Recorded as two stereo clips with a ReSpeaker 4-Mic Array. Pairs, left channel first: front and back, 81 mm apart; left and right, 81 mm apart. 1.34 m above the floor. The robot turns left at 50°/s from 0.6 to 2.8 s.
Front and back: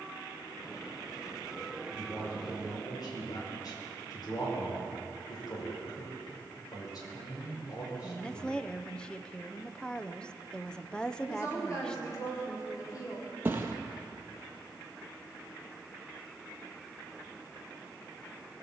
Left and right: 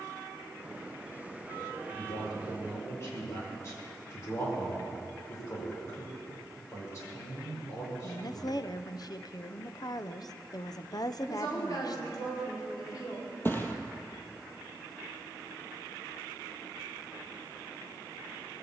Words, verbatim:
You want the multi act to drop off with Governor Cooper. By the time August Minutes arrived, later, when she appeared in the parlors, there was a buzz of Empezamos a admiration. escuchar su vestido.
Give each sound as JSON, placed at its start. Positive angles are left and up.
{"t": 1.9, "sound": "a man speaking", "azimuth_deg": 80, "distance_m": 5.5}
{"t": 8.0, "sound": "a woman speaking", "azimuth_deg": 75, "distance_m": 0.6}
{"t": 11.2, "sound": "a woman speaking", "azimuth_deg": 45, "distance_m": 4.0}
{"t": 13.4, "sound": "a thud", "azimuth_deg": 130, "distance_m": 1.7}